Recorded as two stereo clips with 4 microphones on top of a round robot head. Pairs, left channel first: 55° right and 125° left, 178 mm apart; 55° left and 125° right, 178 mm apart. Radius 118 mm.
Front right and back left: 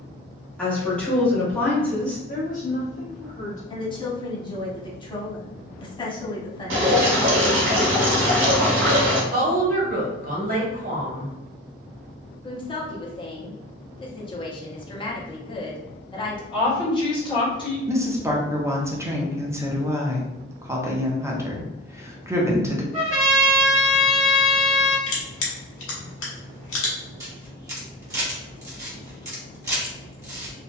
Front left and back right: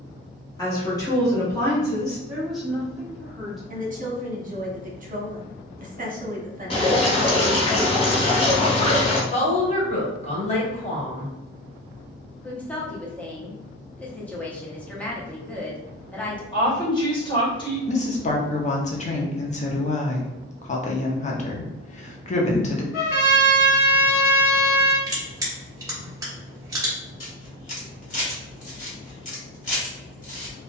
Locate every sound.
0.6 s a woman speaking: 20° left, 1.2 m
2.3 s a woman speaking: 35° right, 1.7 m
3.7 s a woman speaking: 110° right, 1.0 m
6.7 s dripping: 115° left, 0.9 m
9.3 s a woman speaking: 100° left, 1.2 m
12.4 s a woman speaking: 25° right, 0.7 m
16.5 s a woman speaking: straight ahead, 1.6 m
17.9 s a woman speaking: 60° left, 0.8 m
22.9 s a trumpet: 70° left, 1.6 m
25.1 s crushing: 55° right, 1.0 m
27.2 s a camera shutter: 60° left, 1.6 m